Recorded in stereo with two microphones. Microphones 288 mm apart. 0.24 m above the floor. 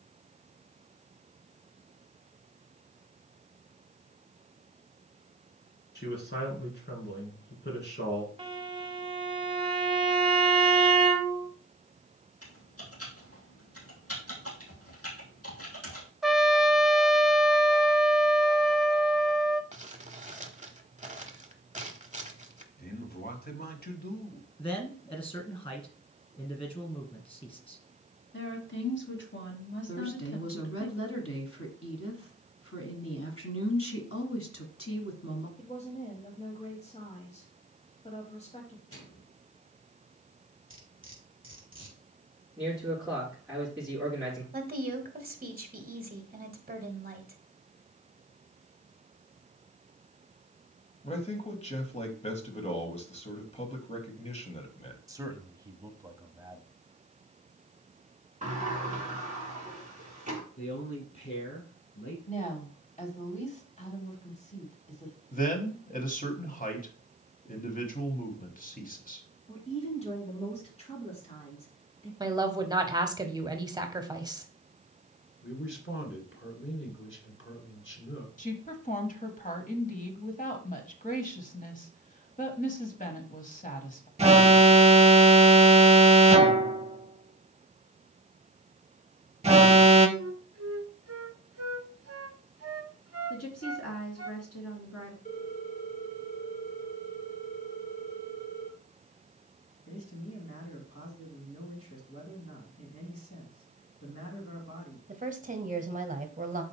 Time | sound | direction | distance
6.0 | a man speaking | 35° left (ahead or behind) | 2.5 m
8.4 | a violin | 20° right (ahead or behind) | 1.0 m
12.4 | typing on a keyboard | 55° left (ahead or behind) | 2.5 m
16.2 | a trumpet | centre (ahead or behind) | 0.5 m
19.7 | crumpling | 25° right (ahead or behind) | 0.9 m
22.8 | a man speaking | 30° left (ahead or behind) | 1.3 m
24.6 | a man speaking | 20° left (ahead or behind) | 2 m
28.3 | a woman speaking | 40° left (ahead or behind) | 2 m
29.9 | a woman speaking | 50° left (ahead or behind) | 1.8 m
35.6 | a woman speaking | 25° left (ahead or behind) | 1.3 m
38.9 | a microwave | 50° left (ahead or behind) | 5 m
40.7 | cutlery clinking | 45° right (ahead or behind) | 3.5 m
42.6 | a man speaking | 5° right (ahead or behind) | 4 m
44.5 | a woman speaking | 30° right (ahead or behind) | 1.2 m
51.0 | a man speaking | 20° left (ahead or behind) | 1.5 m
55.1 | a man speaking | 10° right (ahead or behind) | 1.0 m
58.4 | a sliding door | 25° right (ahead or behind) | 3 m
60.6 | a man speaking | 40° left (ahead or behind) | 6 m
62.3 | a woman speaking | 25° left (ahead or behind) | 1.8 m
65.3 | a man speaking | 30° left (ahead or behind) | 1.5 m
69.5 | a woman speaking | 20° left (ahead or behind) | 3.5 m
72.2 | a woman speaking | 15° right (ahead or behind) | 1.1 m
75.4 | a man speaking | 45° left (ahead or behind) | 2.5 m
78.4 | a woman speaking | 25° left (ahead or behind) | 1.4 m
84.2 | an alarm | 20° right (ahead or behind) | 0.7 m
90.2 | a flute | 55° right (ahead or behind) | 0.7 m
93.3 | a woman speaking | 60° left (ahead or behind) | 3 m
95.2 | a ringtone | 25° left (ahead or behind) | 2.0 m
99.9 | a man speaking | 50° left (ahead or behind) | 2.5 m
105.1 | a woman speaking | 25° right (ahead or behind) | 1.1 m